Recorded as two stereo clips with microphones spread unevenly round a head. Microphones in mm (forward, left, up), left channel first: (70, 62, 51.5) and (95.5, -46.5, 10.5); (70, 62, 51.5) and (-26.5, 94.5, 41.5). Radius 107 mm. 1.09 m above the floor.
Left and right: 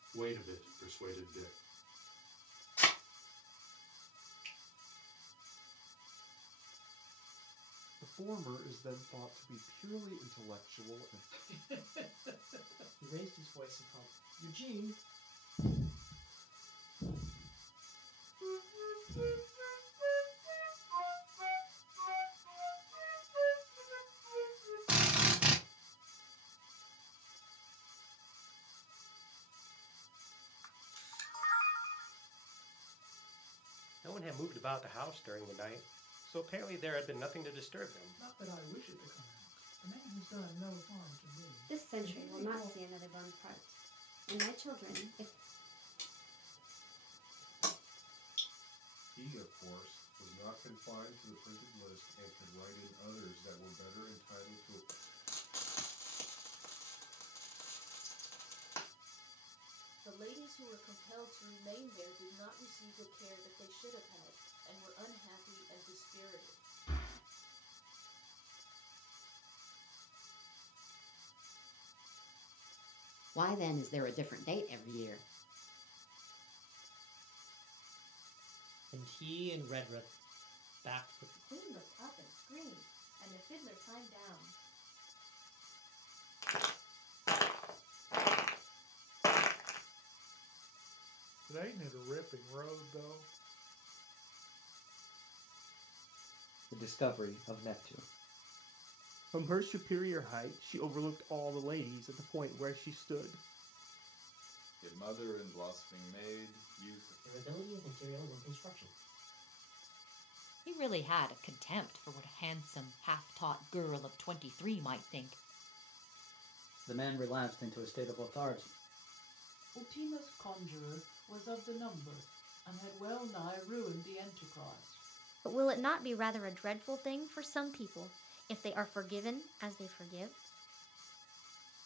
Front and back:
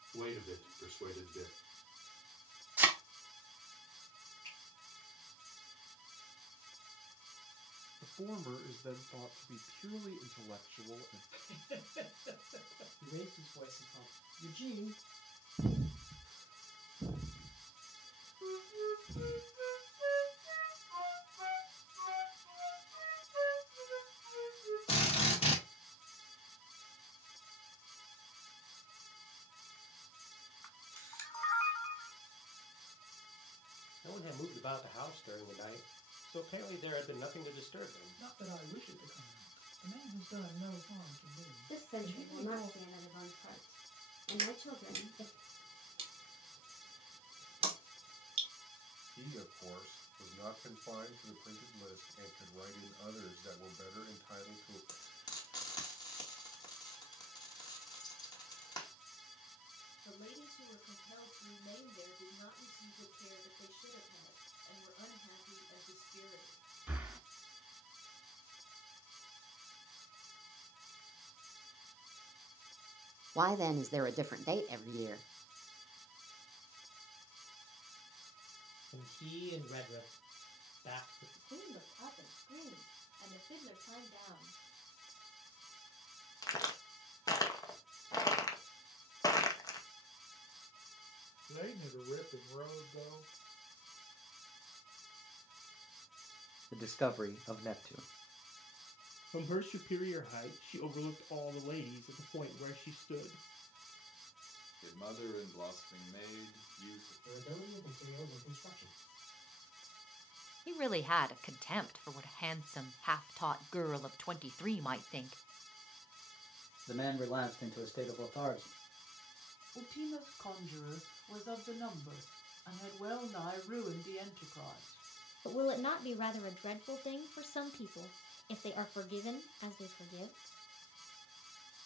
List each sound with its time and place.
0.1 s a man speaking: 105° right, 2 m
2.8 s a thud: 95° left, 0.7 m
4.4 s a finger snap: 95° right, 2 m
8.0 s a man speaking: 120° right, 0.7 m
11.3 s a giggle: 20° right, 2.0 m
13.0 s a man speaking: 60° right, 1.3 m
15.6 s breathing: 155° left, 0.6 m
18.4 s a flute: 135° right, 0.8 m
24.9 s a drill: 5° left, 1.8 m
30.6 s a camera shutter: 45° left, 2 m
34.0 s a man speaking: 5° right, 1.0 m
38.2 s a woman speaking: 165° right, 1.9 m
41.7 s a woman speaking: 60° right, 1.4 m
44.3 s crushing: 175° right, 1.4 m
49.2 s a man speaking: 90° left, 1.1 m
54.9 s frying: 35° left, 1.9 m
60.0 s a woman speaking: 20° right, 1.7 m
66.9 s breathing: 85° left, 0.7 m
73.3 s a woman speaking: 110° left, 0.6 m
78.9 s a man speaking: 50° right, 0.7 m
81.3 s a woman speaking: 145° right, 1.6 m
86.4 s a crack: 30° left, 1.0 m
91.5 s a man speaking: 5° right, 1.3 m
96.7 s a man speaking: 65° left, 0.6 m
99.3 s a man speaking: 20° right, 0.5 m
104.8 s a man speaking: 35° left, 1.4 m
107.2 s a man speaking: 60° right, 1.8 m
110.7 s a woman speaking: 65° left, 0.6 m
116.9 s a man speaking: 35° left, 0.9 m
119.8 s a woman speaking: 45° left, 2 m
125.5 s a woman speaking: 10° left, 0.6 m